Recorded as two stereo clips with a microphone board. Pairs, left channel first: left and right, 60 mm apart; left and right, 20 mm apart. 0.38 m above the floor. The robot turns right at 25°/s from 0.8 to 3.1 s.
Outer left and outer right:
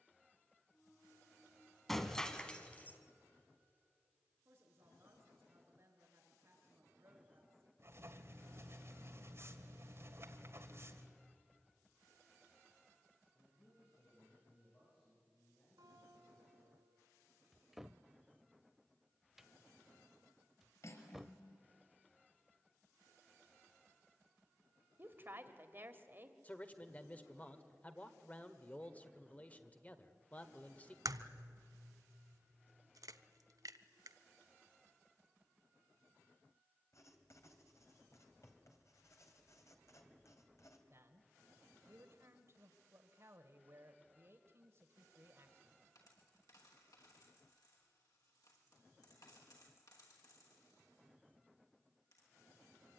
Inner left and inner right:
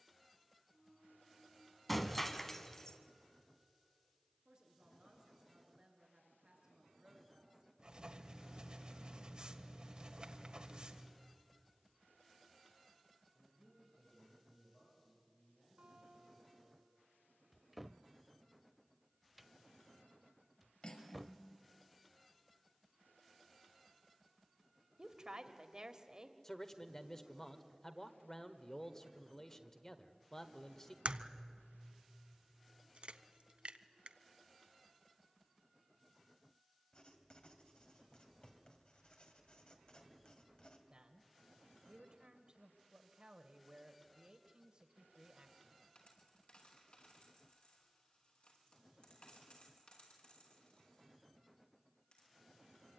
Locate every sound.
1.9 s breaking glass: 5° left (ahead or behind), 2 m; by 3.0 s 30° left (ahead or behind), 2 m
4.5 s a woman speaking: 40° right (ahead or behind), 5.5 m
7.8 s writing: 45° right (ahead or behind), 1.9 m
13.3 s a man speaking: 45° left (ahead or behind), 10 m
15.8 s a guitar: 70° right (ahead or behind), 4.5 m
17.5 s a cupboard door: 5° right (ahead or behind), 0.6 m
20.8 s cutlery clinking: 55° left (ahead or behind), 5 m
25.0 s a woman speaking: 35° right (ahead or behind), 1.8 m
26.4 s a man speaking: 25° left (ahead or behind), 1.4 m
31.1 s a crack: 90° right, 0.8 m
36.9 s writing: 60° left (ahead or behind), 2.5 m
40.9 s a man speaking: 50° right (ahead or behind), 1.6 m
46.0 s a dropped coin: 75° left (ahead or behind), 6 m